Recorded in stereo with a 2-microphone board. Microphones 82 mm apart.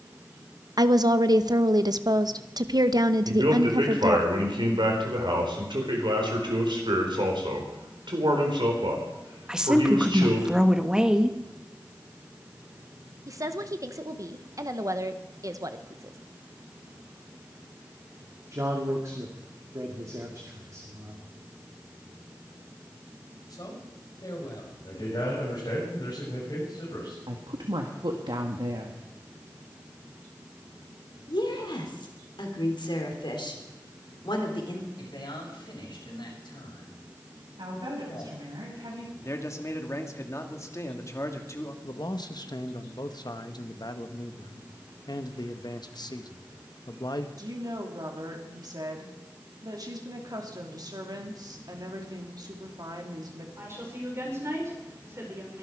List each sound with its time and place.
0.8 s a woman speaking: 55° right (ahead or behind), 0.9 m
3.2 s a man speaking: 80° right, 4 m
9.5 s a woman speaking: 10° right (ahead or behind), 1.4 m
13.3 s a woman speaking: 45° right (ahead or behind), 1.0 m
18.5 s a man speaking: 45° right (ahead or behind), 2.5 m
23.4 s a man speaking: 50° left (ahead or behind), 5 m
24.8 s a man speaking: 60° left (ahead or behind), 7 m
27.3 s a woman speaking: 80° right, 1.6 m
31.3 s a woman speaking: 75° left (ahead or behind), 3.5 m
35.0 s a man speaking: 80° left, 6.5 m
37.6 s a woman speaking: 75° right (ahead or behind), 7 m
39.2 s a man speaking: 40° left (ahead or behind), 2 m
41.8 s a man speaking: 60° left (ahead or behind), 1.4 m
47.4 s a woman speaking: 55° right (ahead or behind), 3 m
53.6 s a woman speaking: 35° right (ahead or behind), 5 m